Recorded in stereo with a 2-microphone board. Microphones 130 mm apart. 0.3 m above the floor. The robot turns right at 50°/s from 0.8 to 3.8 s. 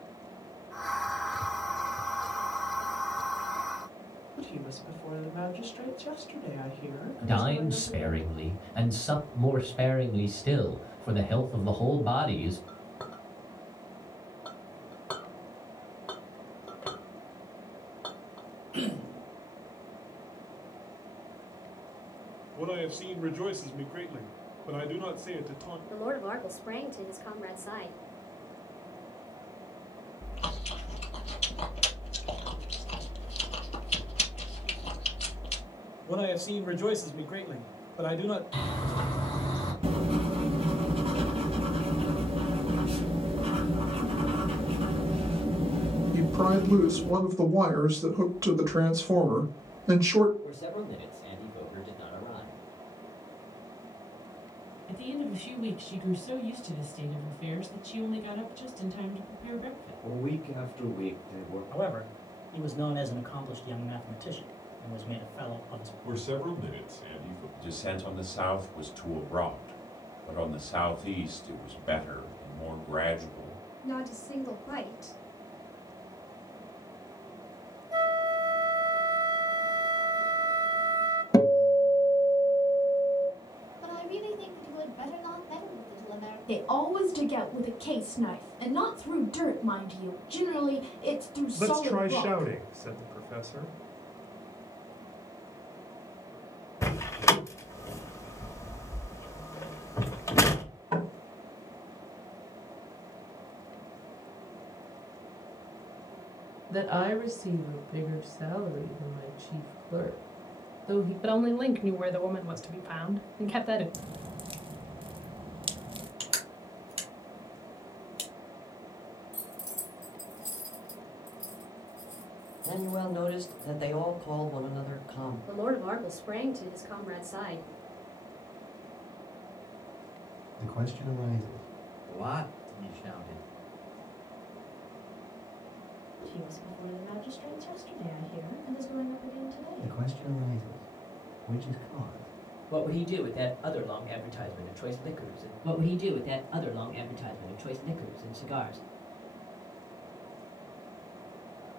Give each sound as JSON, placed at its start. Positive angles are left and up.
{"t": 4.4, "sound": "a woman speaking", "side_deg": 50, "distance_m": 1.9}
{"t": 7.2, "sound": "a man speaking", "side_deg": 10, "distance_m": 1.7}
{"t": 12.7, "sound": "a clink", "side_deg": 10, "distance_m": 0.9}
{"t": 18.7, "sound": "throat clearing", "side_deg": -60, "distance_m": 2.0}
{"t": 22.6, "sound": "a man speaking", "side_deg": -10, "distance_m": 0.9}
{"t": 25.9, "sound": "a woman speaking", "side_deg": 15, "distance_m": 0.9}
{"t": 30.2, "sound": "chewing", "side_deg": 55, "distance_m": 0.7}
{"t": 36.1, "sound": "a man speaking", "side_deg": 25, "distance_m": 0.9}
{"t": 38.5, "sound": "a bird", "side_deg": 40, "distance_m": 2.5}
{"t": 39.8, "sound": "writing", "side_deg": -50, "distance_m": 1.4}
{"t": 46.1, "sound": "a woman speaking", "side_deg": -25, "distance_m": 0.9}
{"t": 50.4, "sound": "a man speaking", "side_deg": 55, "distance_m": 3.0}
{"t": 54.9, "sound": "a woman speaking", "side_deg": 60, "distance_m": 3.5}
{"t": 60.0, "sound": "a man speaking", "side_deg": 45, "distance_m": 1.7}
{"t": 61.7, "sound": "a man speaking", "side_deg": 20, "distance_m": 1.3}
{"t": 66.0, "sound": "a man speaking", "side_deg": -50, "distance_m": 1.9}
{"t": 67.6, "sound": "a man speaking", "side_deg": 35, "distance_m": 1.8}
{"t": 73.8, "sound": "a woman speaking", "side_deg": 25, "distance_m": 1.0}
{"t": 77.9, "sound": "a flute", "side_deg": -30, "distance_m": 0.6}
{"t": 81.3, "sound": "a guitar", "side_deg": 25, "distance_m": 0.7}
{"t": 83.8, "sound": "a woman speaking", "side_deg": 55, "distance_m": 1.8}
{"t": 86.5, "sound": "a woman speaking", "side_deg": 45, "distance_m": 3.0}
{"t": 91.5, "sound": "a man speaking", "side_deg": -20, "distance_m": 0.9}
{"t": 96.8, "sound": "a door slam", "side_deg": 20, "distance_m": 0.7}
{"t": 100.9, "sound": "knocking", "side_deg": -50, "distance_m": 1.4}
{"t": 106.7, "sound": "a woman speaking", "side_deg": -25, "distance_m": 1.5}
{"t": 111.2, "sound": "a woman speaking", "side_deg": -5, "distance_m": 1.0}
{"t": 113.9, "sound": "dripping", "side_deg": -45, "distance_m": 0.6}
{"t": 116.2, "sound": "crushing", "side_deg": -50, "distance_m": 1.3}
{"t": 119.3, "sound": "keys jangling", "side_deg": 65, "distance_m": 2.5}
{"t": 122.7, "sound": "a man speaking", "side_deg": 40, "distance_m": 1.1}
{"t": 125.5, "sound": "a woman speaking", "side_deg": -20, "distance_m": 1.1}
{"t": 130.6, "sound": "a man speaking", "side_deg": -50, "distance_m": 2.5}
{"t": 132.1, "sound": "a man speaking", "side_deg": 0, "distance_m": 0.9}
{"t": 136.2, "sound": "a woman speaking", "side_deg": 60, "distance_m": 3.5}
{"t": 139.8, "sound": "a man speaking", "side_deg": -45, "distance_m": 2.0}
{"t": 142.7, "sound": "a man speaking", "side_deg": 30, "distance_m": 2.0}
{"t": 145.6, "sound": "a man speaking", "side_deg": -65, "distance_m": 3.0}